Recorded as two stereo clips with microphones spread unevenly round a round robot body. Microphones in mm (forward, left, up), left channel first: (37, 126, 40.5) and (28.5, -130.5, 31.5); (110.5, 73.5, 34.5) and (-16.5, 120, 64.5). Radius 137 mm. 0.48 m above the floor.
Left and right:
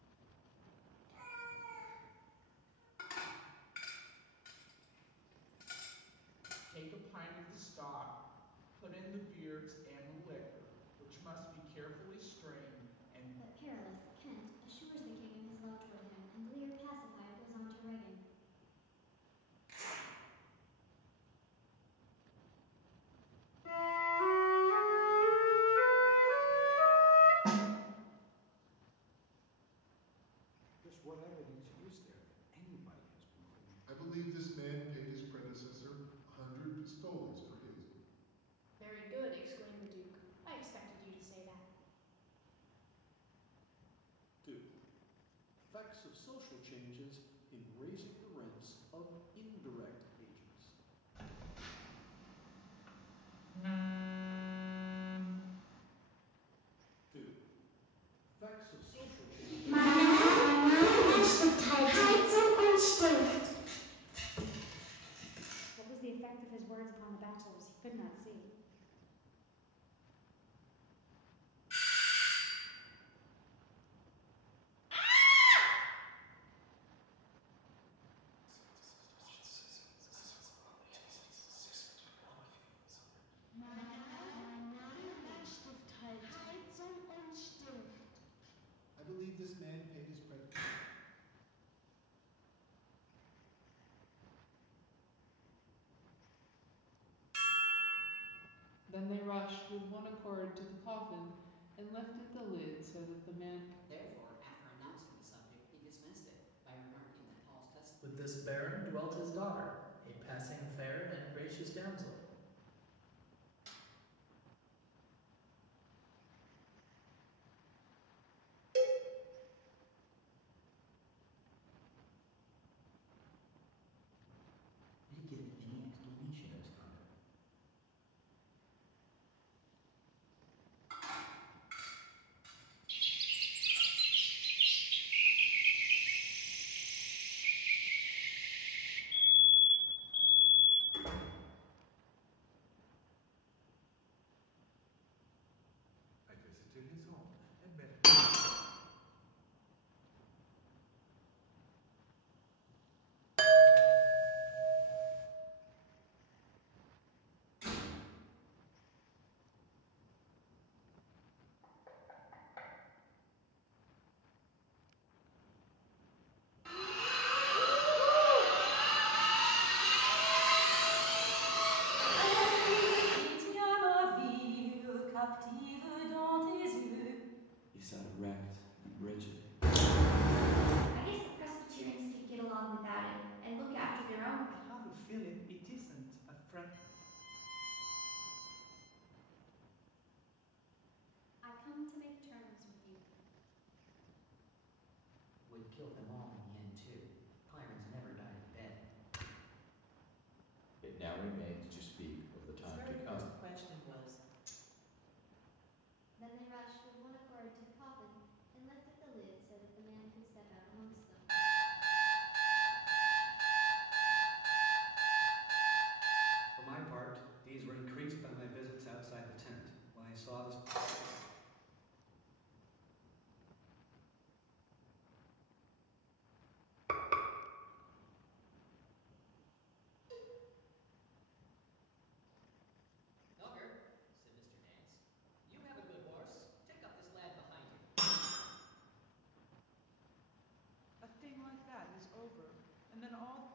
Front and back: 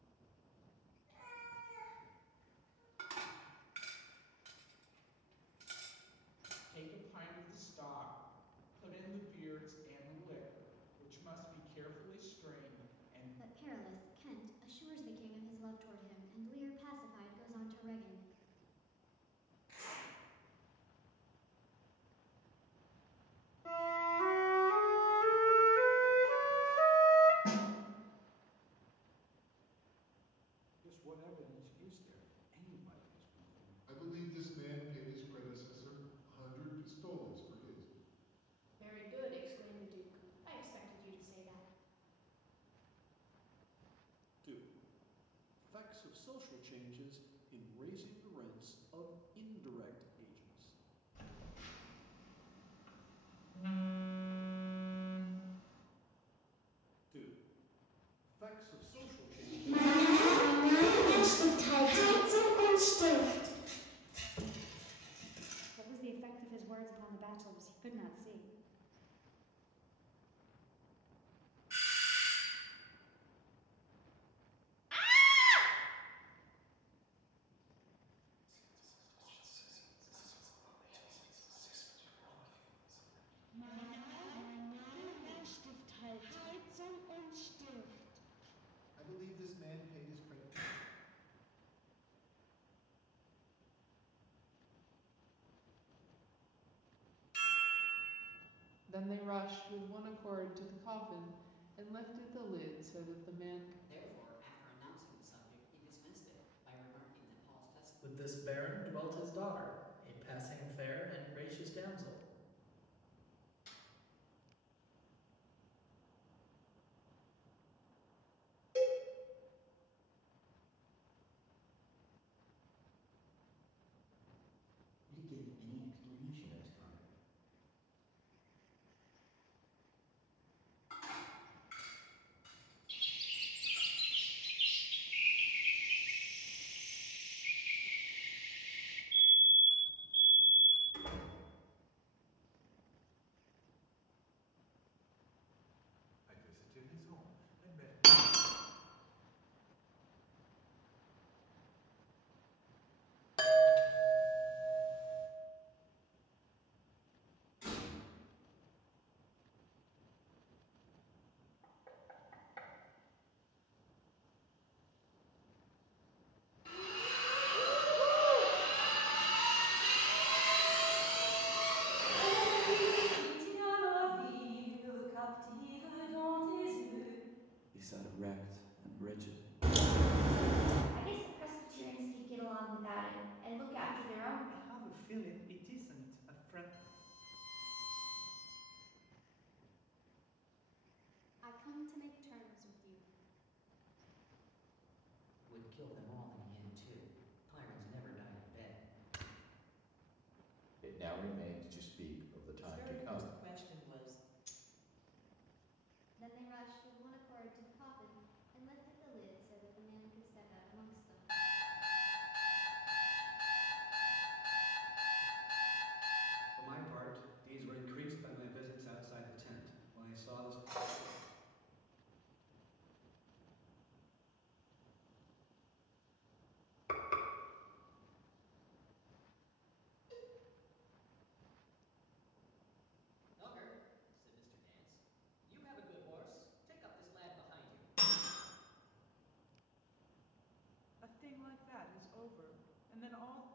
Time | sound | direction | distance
1.1 | a cat meowing | 80° right | 2.5 m
3.0 | dishes clattering | 130° left | 0.7 m
6.7 | a woman speaking | 10° right | 1.8 m
13.4 | a woman speaking | 50° left | 1.2 m
19.7 | a zipper | 85° right | 2.5 m
23.6 | a flute | 50° left | 1.0 m
27.4 | a snare drum | 5° right | 0.7 m
30.8 | a man speaking | 175° left | 0.7 m
33.9 | a man speaking | 65° right | 1.7 m
38.8 | a woman speaking | 150° right | 1.0 m
44.4 | a man speaking | 135° left | 0.7 m
51.1 | a phone buzzing | straight ahead | 1.2 m
57.1 | a man speaking | 40° left | 1.6 m
58.8 | a cupboard door | straight ahead | 2.5 m
65.8 | a woman speaking | 135° left | 0.8 m
71.7 | a doorbell | 90° left | 1.3 m
74.9 | a scream | 40° left | 0.9 m
78.5 | whispering | 90° right | 1.6 m
83.3 | a cupboard door | 120° left | 0.7 m
89.0 | a man speaking | 65° right | 1.0 m
90.5 | a hiss | 85° right | 2.5 m
97.3 | a chime | 50° right | 2 m
98.9 | a woman speaking | 110° left | 0.8 m
103.8 | a woman speaking | 25° right | 2 m
108.0 | a man speaking | 20° right | 2 m
113.7 | a snare drum | 30° right | 1.6 m
118.8 | a cowbell | 115° right | 1.3 m
125.1 | a man speaking | 100° right | 2.5 m
130.9 | dishes clattering | 45° right | 1.8 m
132.9 | a bird | 85° right | 0.6 m
139.1 | a fire alarm | 15° left | 2.0 m
140.9 | a door slam | 15° right | 1.8 m
146.3 | a man speaking | 90° right | 1.3 m
148.0 | breaking glass | 140° left | 0.7 m
153.4 | a chime | 45° right | 0.7 m
157.6 | a door slam | 40° right | 2 m
161.6 | knocking | 15° left | 1.5 m
166.7 | a splash | straight ahead | 2 m
172.2 | dripping | 95° right | 0.9 m
177.7 | a man speaking | 100° left | 0.9 m
179.6 | a crack | 145° left | 1.5 m
180.9 | a woman speaking | 90° right | 1.1 m
184.5 | a man speaking | 5° left | 1.4 m
186.7 | a violin | 20° left | 1.0 m
191.4 | a woman speaking | 90° left | 0.9 m
195.4 | a man speaking | 10° left | 2 m
199.1 | snoring | 115° left | 0.7 m
200.8 | a man speaking | 115° left | 1.0 m
202.6 | a woman speaking | 160° right | 1.0 m
204.5 | a dropped coin | 5° left | 0.9 m
206.2 | a woman speaking | 25° right | 1.2 m
211.3 | an alarm clock | 35° right | 1.0 m
216.6 | a man speaking | straight behind | 1.1 m
220.7 | a drawer | 115° right | 1.0 m
226.9 | frying | 30° right | 0.7 m
230.1 | a cowbell | 65° right | 2.5 m
233.4 | a man speaking | 125° right | 1.3 m
238.0 | breaking glass | 25° right | 2.5 m
241.0 | a woman speaking | straight ahead | 0.7 m